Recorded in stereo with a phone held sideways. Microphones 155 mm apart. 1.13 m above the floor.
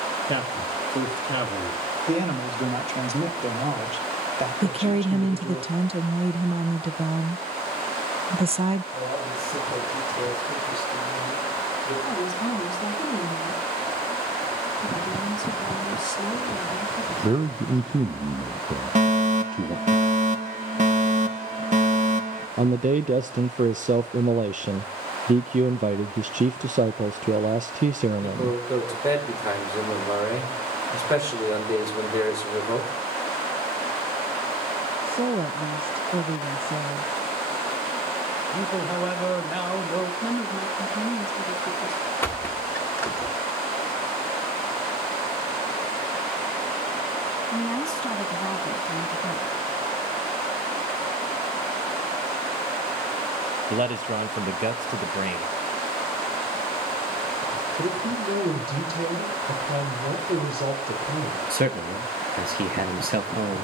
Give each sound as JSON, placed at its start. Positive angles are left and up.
{"t": 0.3, "sound": "a man speaking", "side_deg": -30, "distance_m": 2.0}
{"t": 2.1, "sound": "a man speaking", "side_deg": -45, "distance_m": 2.5}
{"t": 4.6, "sound": "a woman speaking", "side_deg": -40, "distance_m": 0.7}
{"t": 8.9, "sound": "a man speaking", "side_deg": -80, "distance_m": 8.5}
{"t": 12.1, "sound": "a woman speaking", "side_deg": 30, "distance_m": 4.5}
{"t": 17.2, "sound": "a man speaking", "side_deg": -35, "distance_m": 0.6}
{"t": 18.9, "sound": "a fire alarm", "side_deg": -50, "distance_m": 2.0}
{"t": 22.6, "sound": "a man speaking", "side_deg": -55, "distance_m": 0.5}
{"t": 28.2, "sound": "a man speaking", "side_deg": -20, "distance_m": 5.0}
{"t": 35.1, "sound": "a woman speaking", "side_deg": -35, "distance_m": 0.9}
{"t": 38.5, "sound": "a man speaking", "side_deg": 0, "distance_m": 1.9}
{"t": 40.2, "sound": "a woman speaking", "side_deg": 0, "distance_m": 2.0}
{"t": 42.2, "sound": "a squeak", "side_deg": 15, "distance_m": 1.6}
{"t": 47.5, "sound": "a woman speaking", "side_deg": 5, "distance_m": 1.8}
{"t": 53.7, "sound": "a man speaking", "side_deg": -55, "distance_m": 0.9}
{"t": 57.8, "sound": "a man speaking", "side_deg": -80, "distance_m": 4.5}
{"t": 61.5, "sound": "a man speaking", "side_deg": -70, "distance_m": 1.7}